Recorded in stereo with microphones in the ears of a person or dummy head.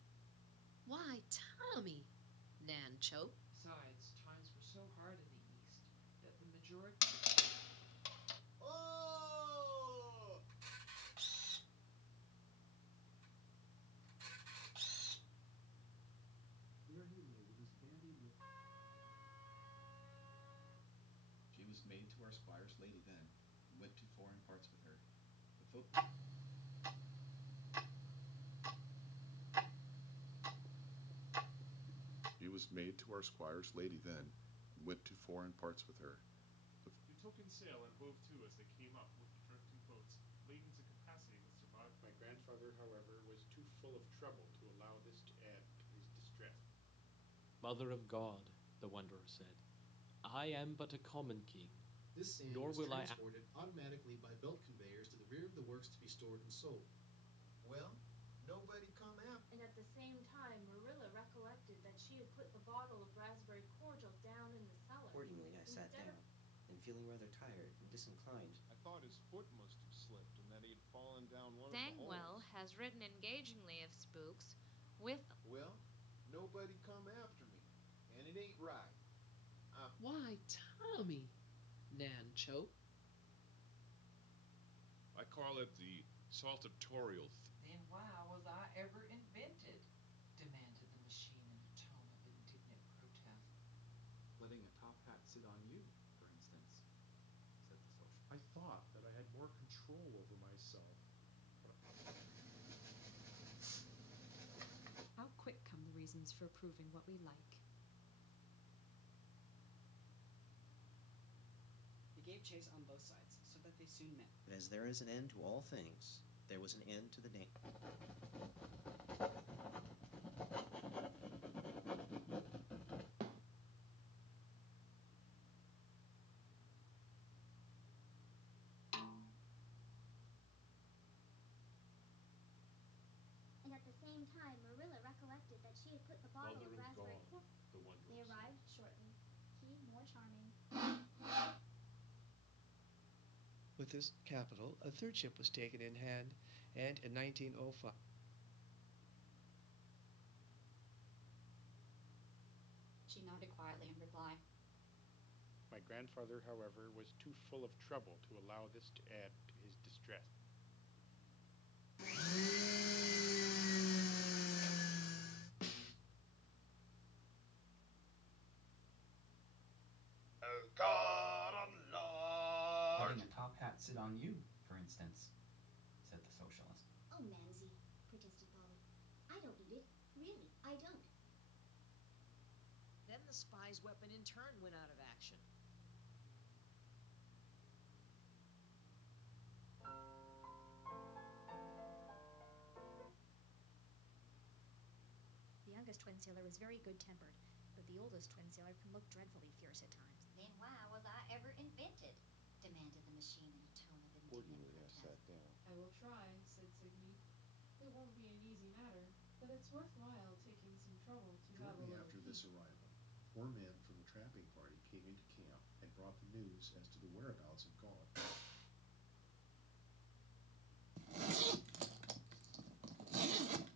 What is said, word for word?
"Why, Tommy!" Nan choked. Besides, times were so hard in the East that the majority... Oh! There he lay with his bandy lip. She was maid to our squire's lady then, and went to foreign parts with her. The folk... She was maid to our squire's lady then, and went to foreign parts with her. The... We took in sail and hove to as they came up with the drifting boats, laden to capacity with survivors. My grandfather, however, was too full of trouble to allow this to add to his distress. Mother of God, the wanderer said, I am but a common king. This sand Nor was will transported I... automatically by belt conveyors to the rear of the works to be stored and sold. Well, nobody come after. And at the same time, Marilla recollected that she had put the bottle of raspberry cordial down in the cellar. Accordingly, I Instead sat down, of... and feeling rather tired and disinclined. I thought his foot must have slipped and that he had fallen down one Zangwill of the holes. Has written engagingly of spooks with... Well, nobody come after me, and it ain't right. I... Why, Tommy, Nan choked. I call it the saltatorial. Then why was I ever invented? Demanded the machine in a tone of indignant protest. Letting a top hat sit on you, for instance, said the social. I thought that I had more control over myself. But... How quick come the reasons for approving what we like. They gave chase on both sides, so that they soon met. But as there is an end to all things, there was an end to the name. And at the same time, Marilla recollected that she had put the bottle Mother of raspberry cordial. The wanderer. They arrived shortly. He more charming. With this capital, a third ship was taken in hand, and in nineteen oh five... She nodded quietly in reply. My grandfather, however, was too full of trouble to allow this to add to his distress. Oh God, Allah! Letting a top hat sit on you, for instance, said the socialist. Oh, Mamsie, protested Polly. I don't need it. Really, I don't. Then the spy's weapon in turn went out of action. The youngest twin sailor is very good-tempered, but the oldest twin sailor can look dreadfully fierce at times. Then why was I ever invented? Demanded the machine in a tone of indignant protest. I sat down. I will try, said Signy. It won't be an easy matter, but it's worthwhile taking some trouble to have a little after this arrival, four men from the trapping party came into camp and brought the news as to the whereabouts of God.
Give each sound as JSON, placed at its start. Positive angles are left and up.
{"t": 0.9, "sound": "a woman speaking", "side_deg": -65, "distance_m": 0.7}
{"t": 3.5, "sound": "a woman speaking", "side_deg": -50, "distance_m": 1.8}
{"t": 7.0, "sound": "crushing", "side_deg": 70, "distance_m": 0.7}
{"t": 8.6, "sound": "a shout", "side_deg": -40, "distance_m": 3.5}
{"t": 10.5, "sound": "a camera shutter", "side_deg": -45, "distance_m": 6.0}
{"t": 16.8, "sound": "a man speaking", "side_deg": -25, "distance_m": 3.0}
{"t": 18.4, "sound": "a trumpet", "side_deg": -15, "distance_m": 2.0}
{"t": 21.5, "sound": "a man speaking", "side_deg": 40, "distance_m": 2.5}
{"t": 25.9, "sound": "ticking", "side_deg": -10, "distance_m": 0.7}
{"t": 32.4, "sound": "a man speaking", "side_deg": -15, "distance_m": 0.6}
{"t": 37.1, "sound": "a man speaking", "side_deg": -45, "distance_m": 1.9}
{"t": 42.0, "sound": "a man speaking", "side_deg": -35, "distance_m": 3.0}
{"t": 47.6, "sound": "a man speaking", "side_deg": 0, "distance_m": 0.6}
{"t": 52.1, "sound": "a man speaking", "side_deg": -65, "distance_m": 4.5}
{"t": 57.6, "sound": "a man speaking", "side_deg": -60, "distance_m": 4.5}
{"t": 59.5, "sound": "a woman speaking", "side_deg": -55, "distance_m": 6.5}
{"t": 65.1, "sound": "a man speaking", "side_deg": -60, "distance_m": 1.7}
{"t": 68.7, "sound": "a man speaking", "side_deg": -30, "distance_m": 1.0}
{"t": 71.7, "sound": "a woman speaking", "side_deg": 0, "distance_m": 0.6}
{"t": 75.4, "sound": "a man speaking", "side_deg": -20, "distance_m": 1.7}
{"t": 80.0, "sound": "a woman speaking", "side_deg": 45, "distance_m": 0.6}
{"t": 85.2, "sound": "a man speaking", "side_deg": -50, "distance_m": 0.8}
{"t": 87.6, "sound": "a woman speaking", "side_deg": -55, "distance_m": 6.5}
{"t": 94.4, "sound": "a man speaking", "side_deg": 85, "distance_m": 1.5}
{"t": 98.3, "sound": "a man speaking", "side_deg": -65, "distance_m": 0.9}
{"t": 101.8, "sound": "writing", "side_deg": -15, "distance_m": 1.2}
{"t": 105.2, "sound": "a woman speaking", "side_deg": 75, "distance_m": 0.8}
{"t": 112.2, "sound": "a man speaking", "side_deg": -45, "distance_m": 3.0}
{"t": 114.5, "sound": "a man speaking", "side_deg": 60, "distance_m": 0.9}
{"t": 117.5, "sound": "writing", "side_deg": 10, "distance_m": 0.8}
{"t": 123.2, "sound": "a thud", "side_deg": -20, "distance_m": 0.5}
{"t": 128.9, "sound": "a snare drum", "side_deg": 65, "distance_m": 2.0}
{"t": 133.6, "sound": "a woman speaking", "side_deg": 0, "distance_m": 1.8}
{"t": 136.4, "sound": "a man speaking", "side_deg": 35, "distance_m": 2.5}
{"t": 138.1, "sound": "a woman speaking", "side_deg": -50, "distance_m": 3.5}
{"t": 140.7, "sound": "sawing", "side_deg": -20, "distance_m": 1.0}
{"t": 143.8, "sound": "a man speaking", "side_deg": -40, "distance_m": 0.7}
{"t": 153.1, "sound": "a woman speaking", "side_deg": -35, "distance_m": 3.0}
{"t": 155.7, "sound": "a man speaking", "side_deg": 5, "distance_m": 0.5}
{"t": 162.0, "sound": "a blender", "side_deg": 55, "distance_m": 0.6}
{"t": 165.6, "sound": "a snare drum", "side_deg": 40, "distance_m": 0.8}
{"t": 170.4, "sound": "singing", "side_deg": -5, "distance_m": 1.8}
{"t": 173.0, "sound": "a man speaking", "side_deg": -60, "distance_m": 7.0}
{"t": 177.1, "sound": "a woman speaking", "side_deg": -55, "distance_m": 2.5}
{"t": 183.1, "sound": "a woman speaking", "side_deg": 80, "distance_m": 0.8}
{"t": 189.8, "sound": "a piano", "side_deg": 0, "distance_m": 1.6}
{"t": 195.7, "sound": "a woman speaking", "side_deg": -65, "distance_m": 0.8}
{"t": 200.3, "sound": "a woman speaking", "side_deg": -75, "distance_m": 3.0}
{"t": 204.3, "sound": "a man speaking", "side_deg": -30, "distance_m": 0.6}
{"t": 205.7, "sound": "a woman speaking", "side_deg": -50, "distance_m": 4.0}
{"t": 211.6, "sound": "a man speaking", "side_deg": -25, "distance_m": 3.0}
{"t": 218.2, "sound": "a gunshot", "side_deg": -55, "distance_m": 5.5}
{"t": 221.0, "sound": "a zipper", "side_deg": -40, "distance_m": 0.8}